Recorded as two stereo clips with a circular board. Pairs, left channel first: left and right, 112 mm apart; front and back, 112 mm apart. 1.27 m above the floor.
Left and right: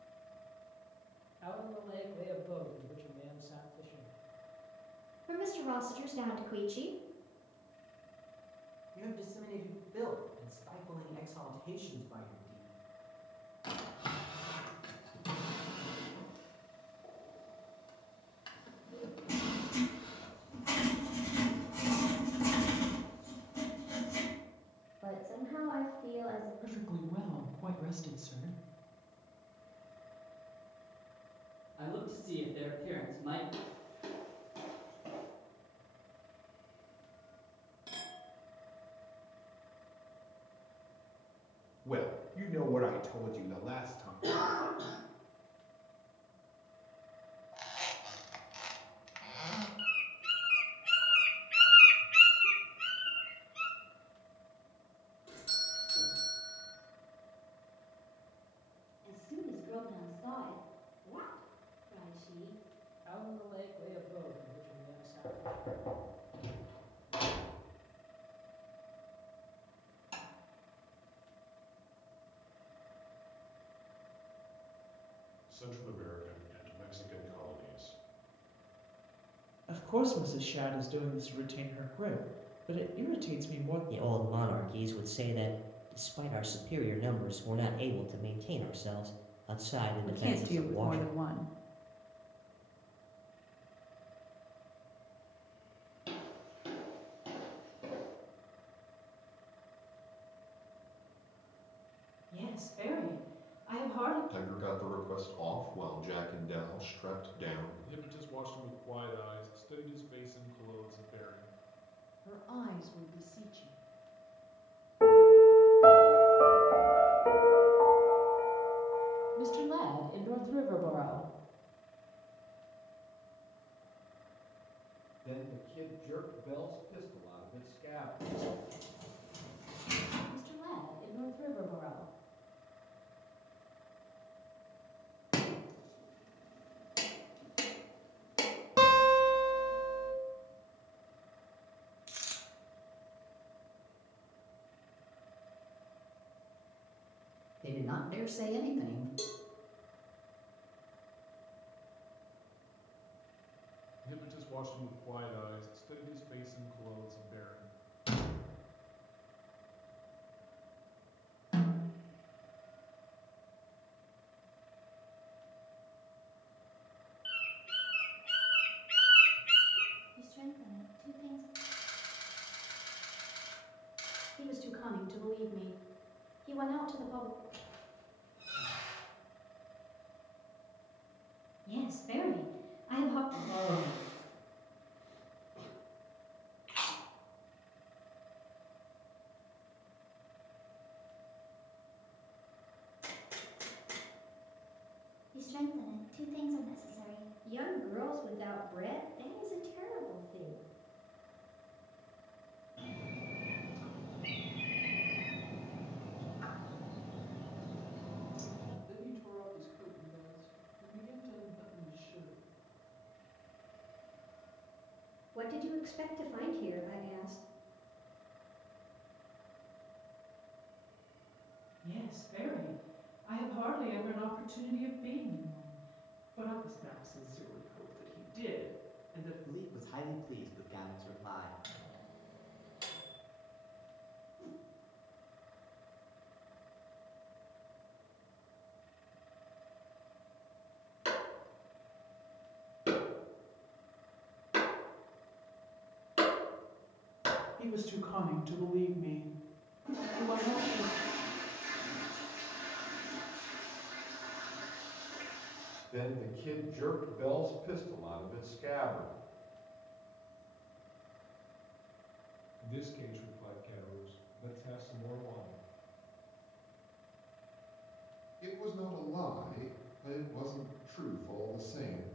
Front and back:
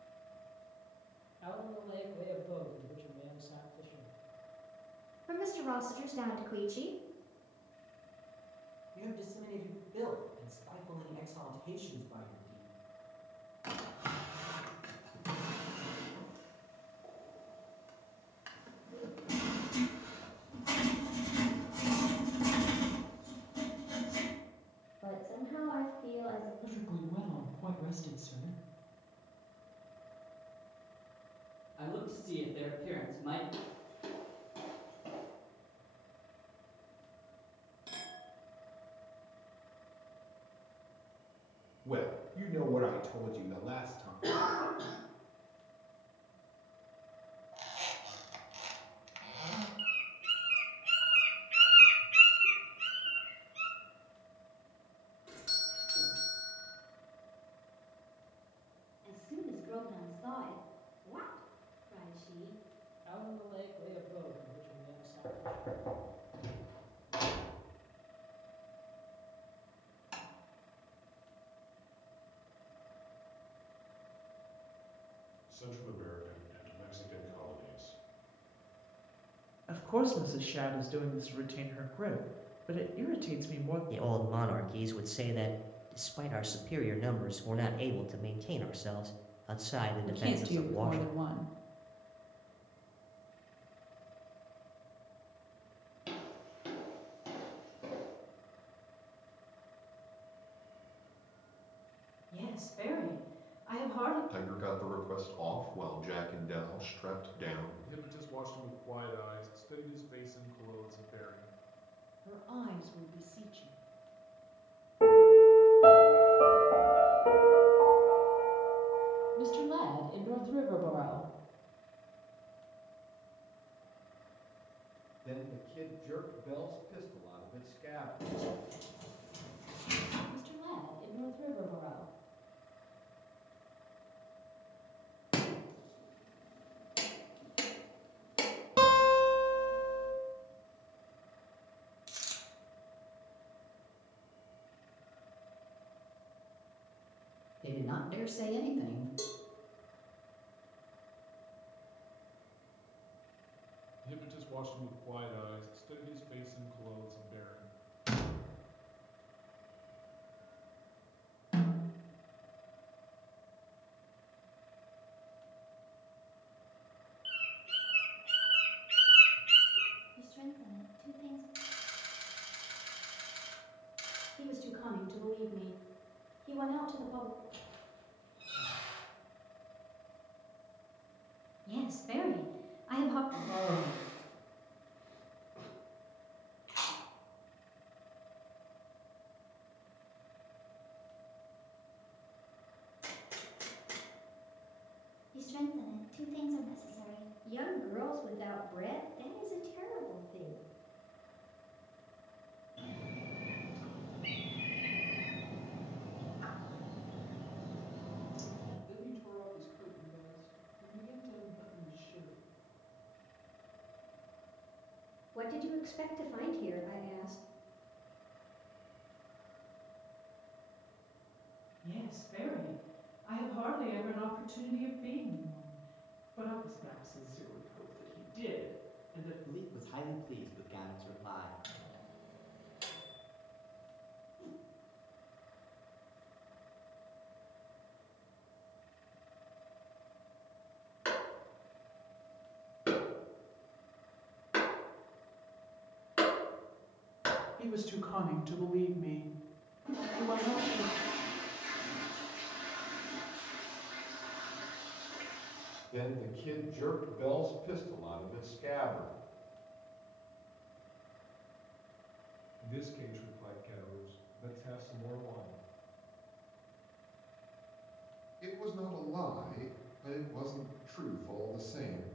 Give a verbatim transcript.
Out on the lake lay a boat in which a man sat fishing. From Mister Rossiter's down to Queechy. You have disseminated filth and stifling exhalations by your deed. But somehow I feel as if... Perfectly well, quite rested, sir. I look to see if their appearance might... Well, you know what I told you the last time. As soon as Grognon saw it, "What?" cried she. Out on the lake lay a boat in which a man sat fishing. Central American and Mexican colonies. Of course Missus Shadd is doing this to retain her grip, but it irritates me more. The old monarchies would say that, despite our superior numbers, we're not able to maintain ourselves outside the defenses of Washington. We can't do more than one. Yes, very. I have hardly... Tiger got the request off while Jack and Dal strapped down. The hypnotist watched him with quiet eyes, studied his face and clothes and bearing. Her eyes were beseeching. Mister Ladd in North Riverboro. Then the kid jerked Belle's pistol out of its scabbard. Mister Ladd in North Riverboro. They did not dare say anything. The hypnotist watched him with quiet eyes, studied his face and clothes and bearing. You strengthen it. Two things. He was too cunning to believe me. He went out to the public. Yes, very. I have hard... You strengthen it. Two things are necessary. Young girls without bread? That is a terrible thing. Then he tore off his coat and gloves and began to unbutton his shirt. What did you expect to find here? I asked. Yes, very. I have hardly ever an opportunity of being in one. But I was now sincerely hoped that he did, and that Philippe was highly pleased with Gavin's reply. He was too cunning to believe me. He went out to the... Then the kid jerked Belle's pistol out of its scabbard. In this case, replied Caderousse, let's have some more wine. It was not a lie, but it wasn't truth all the same.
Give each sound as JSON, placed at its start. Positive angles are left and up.
{"t": 1.4, "sound": "a man speaking", "azimuth_deg": -25, "distance_m": 1.4}
{"t": 5.3, "sound": "a woman speaking", "azimuth_deg": -115, "distance_m": 0.5}
{"t": 8.9, "sound": "a man speaking", "azimuth_deg": -165, "distance_m": 1.2}
{"t": 13.6, "sound": "a drawer", "azimuth_deg": 115, "distance_m": 0.7}
{"t": 19.3, "sound": "writing", "azimuth_deg": 40, "distance_m": 1.3}
{"t": 25.0, "sound": "a woman speaking", "azimuth_deg": -25, "distance_m": 0.6}
{"t": 26.6, "sound": "a woman speaking", "azimuth_deg": -5, "distance_m": 1.0}
{"t": 31.8, "sound": "a man speaking", "azimuth_deg": -65, "distance_m": 1.8}
{"t": 33.5, "sound": "footsteps", "azimuth_deg": -45, "distance_m": 2.5}
{"t": 37.9, "sound": "a clink", "azimuth_deg": -135, "distance_m": 1.3}
{"t": 41.9, "sound": "a man speaking", "azimuth_deg": 175, "distance_m": 0.9}
{"t": 44.2, "sound": "a cough", "azimuth_deg": -80, "distance_m": 1.4}
{"t": 47.5, "sound": "a squeak", "azimuth_deg": 175, "distance_m": 0.5}
{"t": 49.8, "sound": "a bird", "azimuth_deg": 175, "distance_m": 0.6}
{"t": 55.3, "sound": "a doorbell", "azimuth_deg": 100, "distance_m": 1.4}
{"t": 59.0, "sound": "a woman speaking", "azimuth_deg": 100, "distance_m": 1.3}
{"t": 63.0, "sound": "a man speaking", "azimuth_deg": -145, "distance_m": 1.2}
{"t": 65.2, "sound": "knocking", "azimuth_deg": 50, "distance_m": 0.8}
{"t": 70.1, "sound": "tapping", "azimuth_deg": -100, "distance_m": 1.0}
{"t": 75.5, "sound": "a man speaking", "azimuth_deg": -5, "distance_m": 1.5}
{"t": 79.7, "sound": "a woman speaking", "azimuth_deg": -105, "distance_m": 0.7}
{"t": 83.9, "sound": "a man speaking", "azimuth_deg": -95, "distance_m": 0.6}
{"t": 90.0, "sound": "a woman speaking", "azimuth_deg": 155, "distance_m": 0.5}
{"t": 96.1, "sound": "footsteps", "azimuth_deg": -90, "distance_m": 1.8}
{"t": 102.3, "sound": "a woman speaking", "azimuth_deg": -65, "distance_m": 2.0}
{"t": 104.3, "sound": "a man speaking", "azimuth_deg": 75, "distance_m": 0.9}
{"t": 107.8, "sound": "a man speaking", "azimuth_deg": 60, "distance_m": 0.7}
{"t": 112.2, "sound": "a woman speaking", "azimuth_deg": 145, "distance_m": 0.8}
{"t": 115.0, "sound": "a piano", "azimuth_deg": 25, "distance_m": 0.7}
{"t": 119.4, "sound": "a woman speaking", "azimuth_deg": -140, "distance_m": 0.8}
{"t": 125.2, "sound": "a man speaking", "azimuth_deg": 90, "distance_m": 0.9}
{"t": 128.2, "sound": "a zipper", "azimuth_deg": -30, "distance_m": 2.5}
{"t": 130.3, "sound": "a woman speaking", "azimuth_deg": 160, "distance_m": 0.9}
{"t": 135.3, "sound": "chopping", "azimuth_deg": 40, "distance_m": 0.7}
{"t": 138.8, "sound": "a guitar", "azimuth_deg": -145, "distance_m": 0.7}
{"t": 142.1, "sound": "a dropped coin", "azimuth_deg": -145, "distance_m": 0.7}
{"t": 147.6, "sound": "a woman speaking", "azimuth_deg": -25, "distance_m": 1.2}
{"t": 149.2, "sound": "a cowbell", "azimuth_deg": 65, "distance_m": 1.0}
{"t": 154.0, "sound": "a man speaking", "azimuth_deg": 145, "distance_m": 0.7}
{"t": 158.1, "sound": "a door slam", "azimuth_deg": 85, "distance_m": 0.6}
{"t": 161.5, "sound": "a snare drum", "azimuth_deg": 40, "distance_m": 1.3}
{"t": 167.2, "sound": "a bird", "azimuth_deg": 170, "distance_m": 0.6}
{"t": 170.2, "sound": "a woman speaking", "azimuth_deg": -40, "distance_m": 1.6}
{"t": 171.6, "sound": "a camera shutter", "azimuth_deg": 140, "distance_m": 1.0}
{"t": 174.4, "sound": "a woman speaking", "azimuth_deg": -175, "distance_m": 1.4}
{"t": 177.4, "sound": "a squeak", "azimuth_deg": -155, "distance_m": 0.9}
{"t": 181.7, "sound": "a woman speaking", "azimuth_deg": 90, "distance_m": 1.1}
{"t": 183.3, "sound": "a cough", "azimuth_deg": 70, "distance_m": 1.2}
{"t": 186.7, "sound": "chewing", "azimuth_deg": 20, "distance_m": 0.6}
{"t": 193.0, "sound": "a gunshot", "azimuth_deg": -135, "distance_m": 0.9}
{"t": 195.3, "sound": "a woman speaking", "azimuth_deg": -20, "distance_m": 1.4}
{"t": 197.4, "sound": "a woman speaking", "azimuth_deg": -45, "distance_m": 1.4}
{"t": 202.8, "sound": "a bird", "azimuth_deg": 20, "distance_m": 1.3}
{"t": 208.8, "sound": "a woman speaking", "azimuth_deg": -20, "distance_m": 1.8}
{"t": 215.3, "sound": "a woman speaking", "azimuth_deg": -55, "distance_m": 1.7}
{"t": 221.8, "sound": "a woman speaking", "azimuth_deg": -60, "distance_m": 2.0}
{"t": 226.6, "sound": "a woman speaking", "azimuth_deg": -30, "distance_m": 2.0}
{"t": 229.4, "sound": "a man speaking", "azimuth_deg": 35, "distance_m": 0.9}
{"t": 231.6, "sound": "a microwave", "azimuth_deg": -135, "distance_m": 1.1}
{"t": 234.4, "sound": "a whoosh", "azimuth_deg": -30, "distance_m": 0.9}
{"t": 241.1, "sound": "a clap", "azimuth_deg": -70, "distance_m": 2.5}
{"t": 247.6, "sound": "a woman speaking", "azimuth_deg": -95, "distance_m": 1.2}
{"t": 249.8, "sound": "a toilet flushing", "azimuth_deg": -130, "distance_m": 0.7}
{"t": 255.9, "sound": "a man speaking", "azimuth_deg": -20, "distance_m": 1.9}
{"t": 262.6, "sound": "a man speaking", "azimuth_deg": 115, "distance_m": 1.0}
{"t": 268.4, "sound": "a man speaking", "azimuth_deg": 90, "distance_m": 1.4}